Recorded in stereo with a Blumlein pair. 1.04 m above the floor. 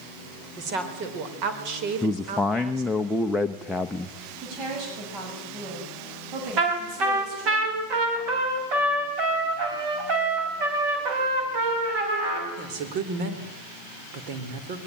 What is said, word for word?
This outfit will outshave. It was a fine, noble red tabby. He cherished the thought of blue, hoping to experience truth. Yes, a good man, but they never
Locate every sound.
0.6 s a woman speaking: 35° right, 4 m
2.0 s a man speaking: 5° left, 1.0 m
4.4 s a woman speaking: 35° right, 8 m
6.6 s a trumpet: 35° right, 5 m
12.6 s a woman speaking: 45° right, 4 m